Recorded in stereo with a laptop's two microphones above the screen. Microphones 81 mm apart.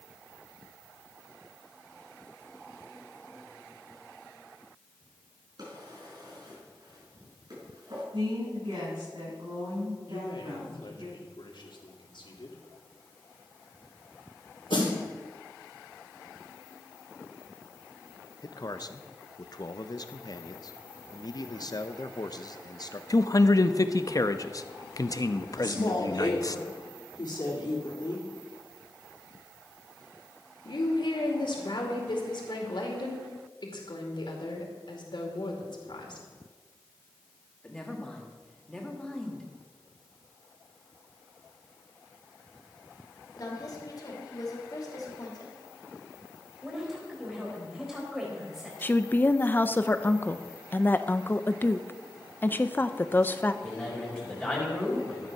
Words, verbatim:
Lean against that glowing background. Graciously conceded. Kit Carson, with twelve of his companions, immediately saddled their horses and started. two hundred fifty carriages containing the President of the United States. He said eagerly. You hearing this rowdy business, Frank Langdon? Exclaimed the other, as though more than surprised. But never mind, never mind. On his return, he was at first disappointed. When I talk of your helping me, I talk great nonsense. She would be in the house of her uncle, and that uncle a duke, and she thought that those facts. We led her into the dining room.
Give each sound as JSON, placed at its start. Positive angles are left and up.
{"t": 5.6, "sound": "a drawer", "side_deg": -55, "distance_m": 5.5}
{"t": 8.1, "sound": "a woman speaking", "side_deg": -85, "distance_m": 7.0}
{"t": 10.1, "sound": "a man speaking", "side_deg": 70, "distance_m": 2.5}
{"t": 14.7, "sound": "a snare drum", "side_deg": 85, "distance_m": 3.0}
{"t": 18.4, "sound": "a man speaking", "side_deg": 50, "distance_m": 0.7}
{"t": 23.1, "sound": "a man speaking", "side_deg": 45, "distance_m": 0.8}
{"t": 25.6, "sound": "a woman speaking", "side_deg": 55, "distance_m": 2.5}
{"t": 30.6, "sound": "a woman speaking", "side_deg": 70, "distance_m": 2.5}
{"t": 37.6, "sound": "a woman speaking", "side_deg": 10, "distance_m": 1.8}
{"t": 43.4, "sound": "a woman speaking", "side_deg": 50, "distance_m": 2.5}
{"t": 46.6, "sound": "a woman speaking", "side_deg": -5, "distance_m": 3.5}
{"t": 48.8, "sound": "a woman speaking", "side_deg": 25, "distance_m": 0.5}
{"t": 53.6, "sound": "a man speaking", "side_deg": -5, "distance_m": 5.0}